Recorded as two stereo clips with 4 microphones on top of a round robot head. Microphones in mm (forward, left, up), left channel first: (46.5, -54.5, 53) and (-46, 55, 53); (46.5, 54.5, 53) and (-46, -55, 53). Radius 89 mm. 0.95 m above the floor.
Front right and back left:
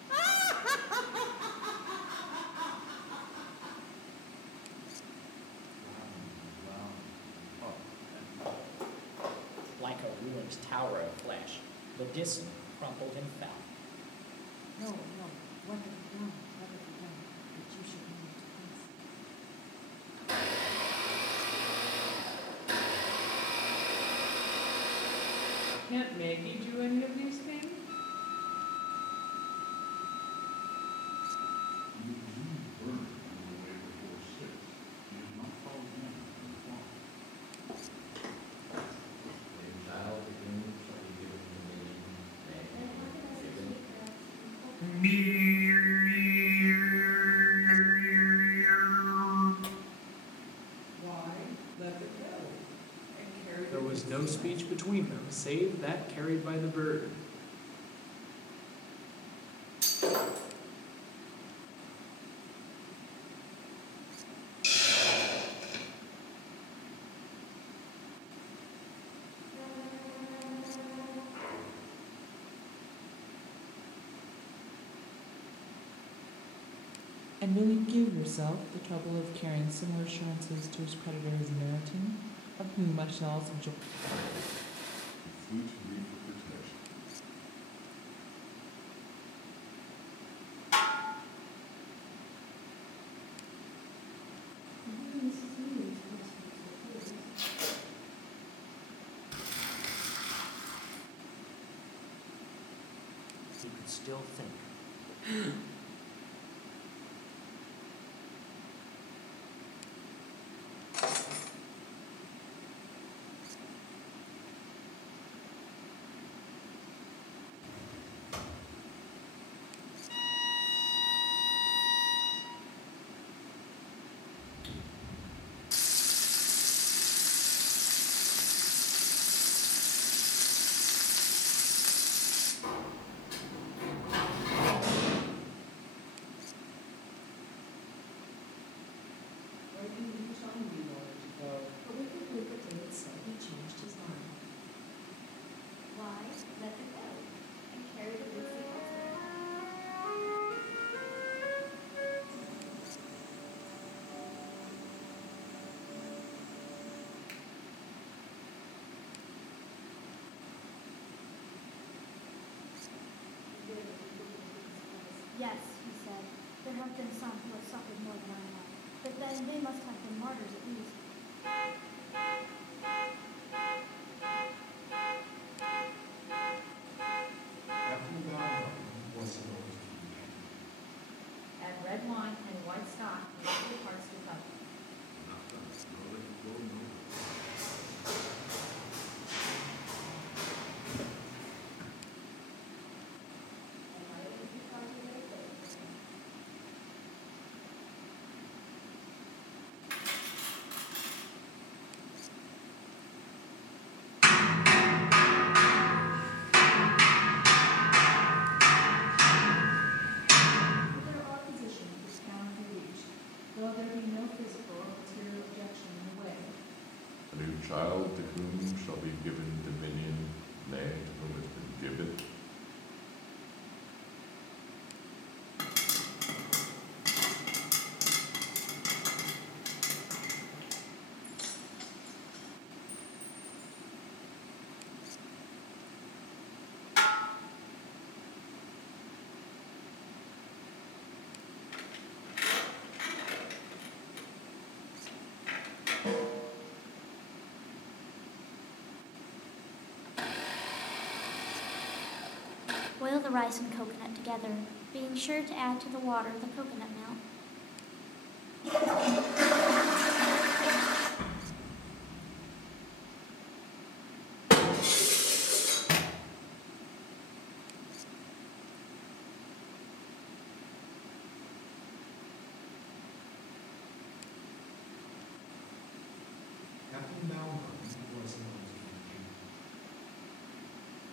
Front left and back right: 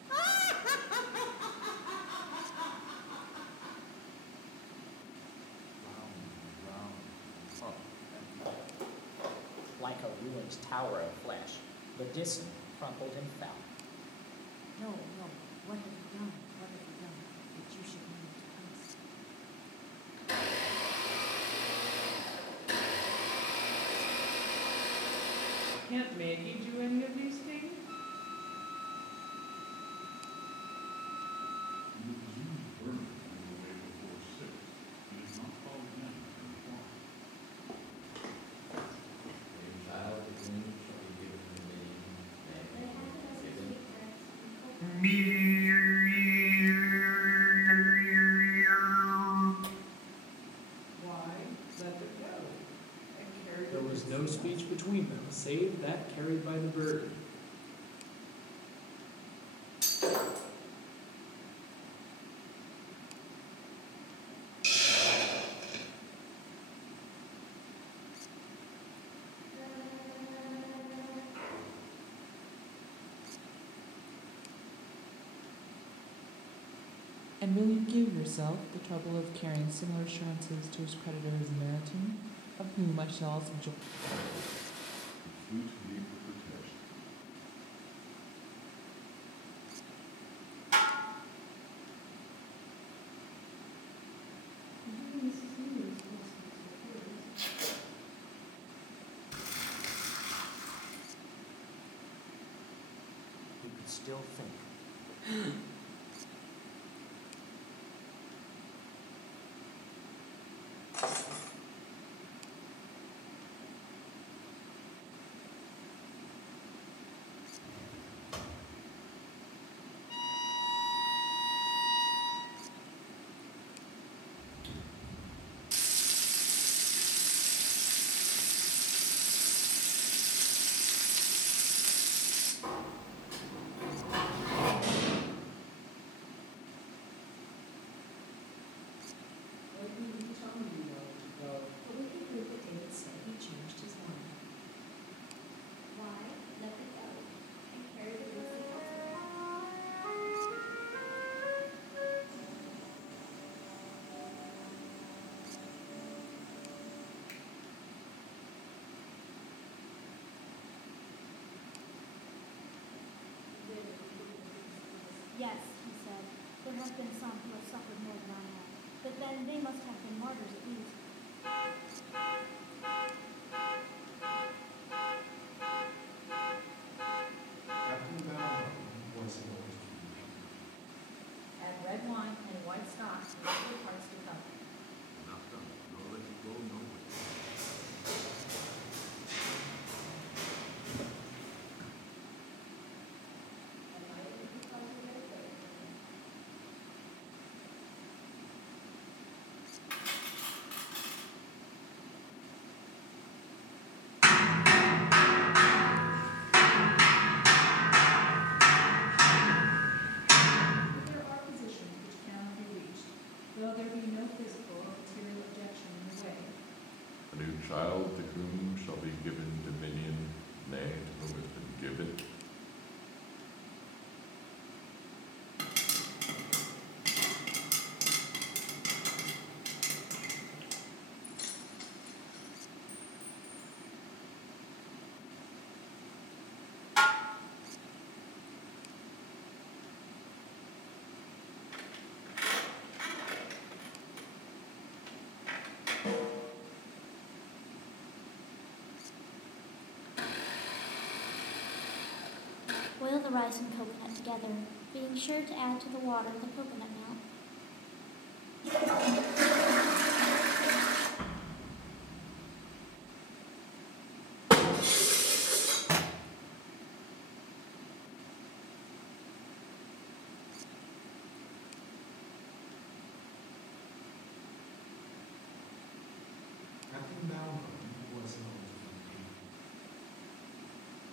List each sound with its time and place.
0.1 s laughter: 15° right, 0.7 m; by 3.8 s 115° left, 3 m
5.8 s a man speaking: 120° left, 0.9 m
8.4 s running footsteps: 155° right, 2 m; by 9.7 s 160° right, 3.5 m
9.8 s a man speaking: 110° left, 0.7 m
14.8 s a woman speaking: 35° right, 0.8 m
20.2 s a blender: 90° left, 1.6 m
25.9 s a woman speaking: 95° right, 1.4 m
27.9 s a flute: 40° right, 1.3 m
31.9 s a man speaking: straight behind, 1.0 m
37.7 s footsteps: 165° left, 1.5 m; by 39.4 s 135° left, 2 m
39.5 s a man speaking: 100° left, 1.6 m
42.7 s a woman speaking: 100° left, 2.0 m
44.8 s singing: 30° right, 1.1 m
49.6 s tearing paper: 85° right, 0.9 m
51.0 s a woman speaking: 110° left, 2.5 m
53.7 s a man speaking: 45° left, 1.1 m
59.8 s breaking glass: 145° left, 3.5 m
64.6 s a hiss: 95° right, 1.6 m
69.5 s a violin: 130° right, 3 m
71.3 s a clunk: 115° right, 3 m
77.4 s a woman speaking: 175° left, 0.5 m
83.8 s a splash: 140° left, 1.3 m
85.2 s a man speaking: 50° right, 1.6 m
90.7 s dishes clattering: 90° right, 0.9 m
94.8 s a woman speaking: 105° left, 3.5 m
97.3 s tape being pulled: 115° right, 2 m
99.3 s crumpling: 90° left, 2 m
103.6 s a man speaking: straight ahead, 0.6 m
105.2 s a gasp: 165° left, 0.6 m
110.9 s a drawer: 25° right, 0.5 m
117.6 s a drawer: 140° left, 1.3 m
120.1 s a violin: 10° right, 0.5 m
124.4 s chewing: 140° right, 2.5 m
125.7 s frying: 115° right, 0.8 m
132.6 s a sliding door: 55° right, 1.2 m
134.8 s an explosion: 165° right, 3 m
139.7 s a woman speaking: 150° left, 2.5 m
141.8 s a woman speaking: 165° right, 1.5 m
145.9 s a woman speaking: 145° right, 1.9 m
148.3 s a flute: 65° right, 1.4 m
152.3 s a piano: 160° left, 2.5 m
157.3 s a finger snap: 120° left, 1.1 m
163.5 s a woman speaking: 165° right, 3 m
165.3 s a woman speaking: 175° right, 0.7 m
171.4 s an alarm: 130° left, 1.6 m
177.8 s a man speaking: 160° left, 2.5 m
181.6 s a woman speaking: 175° left, 1.5 m
183.4 s breathing: 155° left, 0.6 m
185.1 s a man speaking: 45° right, 1.6 m
187.1 s footsteps: 175° right, 2.5 m; by 191.9 s 120° right, 3.5 m
193.9 s a woman speaking: 165° left, 1.9 m
199.9 s cutlery clinking: 130° left, 1.6 m
204.2 s hammering: 155° left, 1.3 m
211.0 s a woman speaking: 85° left, 1.5 m
217.3 s a man speaking: 100° left, 0.7 m
222.2 s a finger snap: 170° right, 1.0 m
225.6 s a pop: 115° right, 1.2 m
231.2 s keys jangling: 35° left, 0.7 m
232.9 s a clink: 110° left, 3 m
237.0 s dishes clattering: 40° right, 0.8 m
241.7 s a squeak: 65° right, 2 m
246.0 s a snare drum: 95° left, 1.9 m
250.1 s a blender: 40° left, 0.7 m
253.0 s a woman speaking: 45° left, 0.6 m
258.6 s a toilet flushing: 145° right, 0.7 m
261.2 s an explosion: 35° right, 0.9 m
264.5 s breaking glass: 70° right, 1.9 m
265.9 s knocking: 60° right, 0.6 m
276.9 s a man speaking: 155° left, 3 m